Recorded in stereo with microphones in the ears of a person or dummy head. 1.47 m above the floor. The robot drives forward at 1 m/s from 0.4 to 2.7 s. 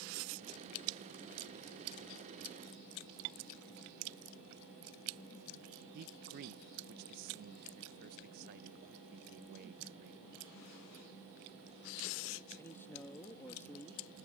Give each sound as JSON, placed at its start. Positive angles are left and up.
{"t": 5.9, "sound": "a man speaking", "side_deg": -55}
{"t": 12.6, "sound": "a man speaking", "side_deg": 15}